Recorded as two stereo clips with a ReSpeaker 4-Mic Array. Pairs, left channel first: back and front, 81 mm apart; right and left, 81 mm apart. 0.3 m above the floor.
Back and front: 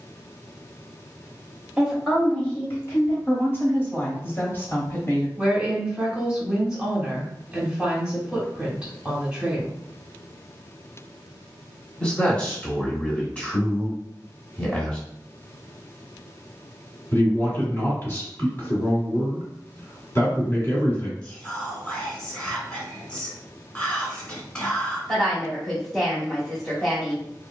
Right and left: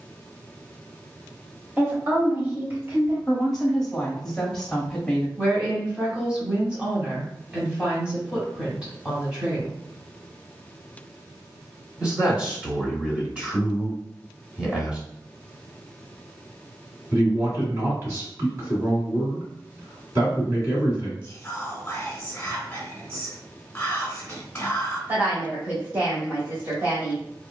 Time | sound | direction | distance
1.8 | a woman speaking | 60° left | 0.9 m
3.3 | a woman speaking | 170° right | 1.2 m
5.4 | a woman speaking | 50° left | 1.3 m
12.0 | a man speaking | 135° left | 1.0 m
17.1 | a man speaking | 135° left | 1.9 m
21.2 | whispering | 125° right | 1.2 m
25.1 | a woman speaking | 95° left | 1.5 m